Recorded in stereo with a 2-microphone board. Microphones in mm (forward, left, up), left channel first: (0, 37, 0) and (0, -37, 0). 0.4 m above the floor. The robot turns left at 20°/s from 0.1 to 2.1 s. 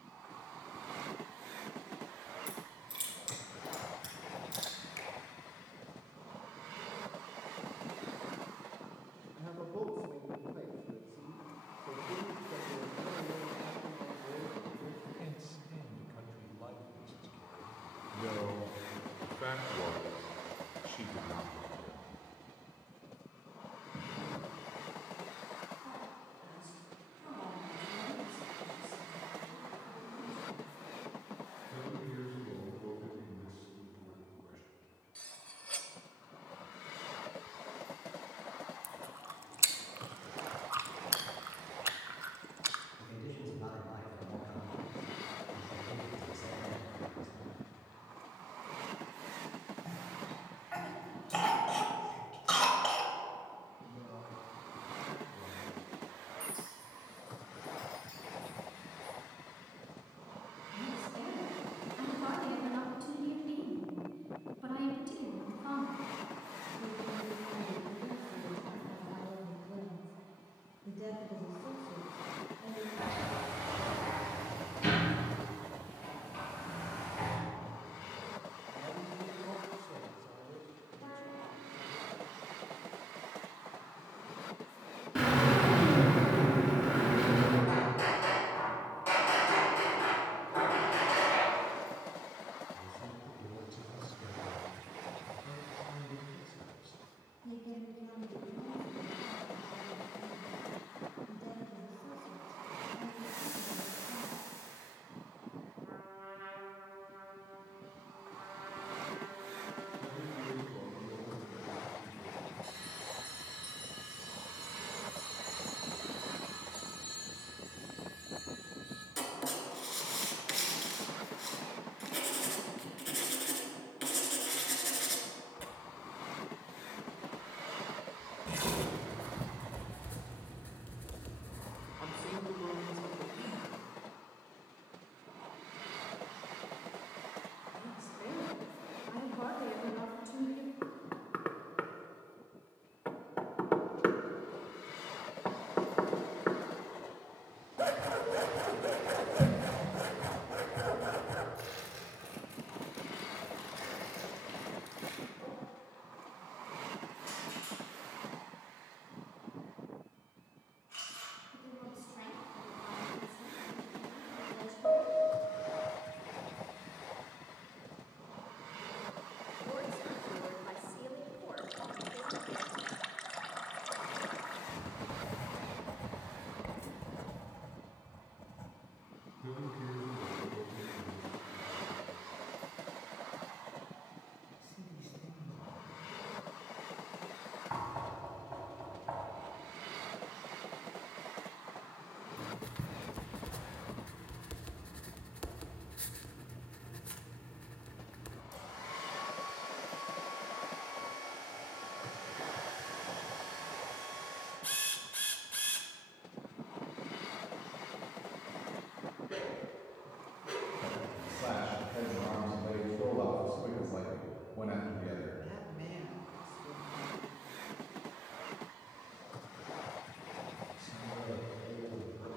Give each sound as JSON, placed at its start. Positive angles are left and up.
{"t": 2.5, "sound": "crushing", "side_deg": -80, "distance_m": 3.0}
{"t": 5.0, "sound": "a finger snap", "side_deg": 50, "distance_m": 1.3}
{"t": 9.3, "sound": "a man speaking", "side_deg": -35, "distance_m": 0.9}
{"t": 15.0, "sound": "a man speaking", "side_deg": -5, "distance_m": 1.7}
{"t": 18.1, "sound": "a man speaking", "side_deg": 20, "distance_m": 0.8}
{"t": 23.9, "sound": "a drawer", "side_deg": -25, "distance_m": 0.6}
{"t": 25.8, "sound": "a woman speaking", "side_deg": -40, "distance_m": 2.5}
{"t": 31.7, "sound": "a man speaking", "side_deg": -50, "distance_m": 3.5}
{"t": 35.1, "sound": "cutlery clinking", "side_deg": 20, "distance_m": 0.8}
{"t": 38.8, "sound": "chewing", "side_deg": -35, "distance_m": 0.6}
{"t": 43.0, "sound": "a man speaking", "side_deg": 45, "distance_m": 2.5}
{"t": 49.9, "sound": "a cough", "side_deg": 10, "distance_m": 1.7}
{"t": 53.9, "sound": "a man speaking", "side_deg": -45, "distance_m": 3.5}
{"t": 56.4, "sound": "a clink", "side_deg": -75, "distance_m": 3.0}
{"t": 60.7, "sound": "a woman speaking", "side_deg": -70, "distance_m": 3.0}
{"t": 66.8, "sound": "a woman speaking", "side_deg": -40, "distance_m": 1.5}
{"t": 73.0, "sound": "a sliding door", "side_deg": 20, "distance_m": 3.5}
{"t": 78.7, "sound": "a man speaking", "side_deg": -50, "distance_m": 1.6}
{"t": 81.0, "sound": "a piano", "side_deg": 60, "distance_m": 3.5}
{"t": 85.2, "sound": "a drill", "side_deg": -5, "distance_m": 4.5}
{"t": 87.7, "sound": "hammering", "side_deg": 25, "distance_m": 3.5}
{"t": 92.7, "sound": "a man speaking", "side_deg": 70, "distance_m": 4.0}
{"t": 97.4, "sound": "a woman speaking", "side_deg": 50, "distance_m": 1.9}
{"t": 103.2, "sound": "frying", "side_deg": 40, "distance_m": 2.0}
{"t": 105.8, "sound": "a trumpet", "side_deg": -35, "distance_m": 2.0}
{"t": 110.0, "sound": "a man speaking", "side_deg": -65, "distance_m": 3.5}
{"t": 112.6, "sound": "a bell", "side_deg": -75, "distance_m": 3.0}
{"t": 119.2, "sound": "writing", "side_deg": 0, "distance_m": 2.0}
{"t": 125.6, "sound": "tearing paper", "side_deg": -30, "distance_m": 1.2}
{"t": 128.9, "sound": "writing", "side_deg": 20, "distance_m": 1.4}
{"t": 132.0, "sound": "a woman speaking", "side_deg": 15, "distance_m": 1.0}
{"t": 133.4, "sound": "throat clearing", "side_deg": -65, "distance_m": 4.0}
{"t": 137.7, "sound": "a woman speaking", "side_deg": 35, "distance_m": 1.3}
{"t": 140.8, "sound": "knocking", "side_deg": 20, "distance_m": 0.6}
{"t": 147.8, "sound": "scissors", "side_deg": -35, "distance_m": 0.8}
{"t": 151.6, "sound": "tearing paper", "side_deg": -35, "distance_m": 1.8}
{"t": 155.4, "sound": "a cupboard door", "side_deg": 0, "distance_m": 4.5}
{"t": 157.2, "sound": "a rattle", "side_deg": 30, "distance_m": 4.5}
{"t": 161.5, "sound": "a woman speaking", "side_deg": 45, "distance_m": 3.5}
{"t": 164.8, "sound": "a piano", "side_deg": 30, "distance_m": 2.5}
{"t": 169.6, "sound": "a woman speaking", "side_deg": 30, "distance_m": 1.2}
{"t": 171.6, "sound": "a running tap", "side_deg": 10, "distance_m": 0.6}
{"t": 174.7, "sound": "writing", "side_deg": 35, "distance_m": 0.8}
{"t": 179.4, "sound": "a man speaking", "side_deg": -40, "distance_m": 3.0}
{"t": 184.5, "sound": "a man speaking", "side_deg": 25, "distance_m": 1.8}
{"t": 187.7, "sound": "knocking", "side_deg": -30, "distance_m": 2.0}
{"t": 192.4, "sound": "writing", "side_deg": 15, "distance_m": 0.6}
{"t": 198.5, "sound": "a hair dryer", "side_deg": 55, "distance_m": 4.5}
{"t": 204.6, "sound": "a drill", "side_deg": 20, "distance_m": 0.8}
{"t": 209.3, "sound": "a dog barking", "side_deg": -10, "distance_m": 2.0}
{"t": 210.8, "sound": "a man speaking", "side_deg": 30, "distance_m": 1.9}
{"t": 215.3, "sound": "a woman speaking", "side_deg": -30, "distance_m": 1.1}
{"t": 220.7, "sound": "a man speaking", "side_deg": 55, "distance_m": 2.5}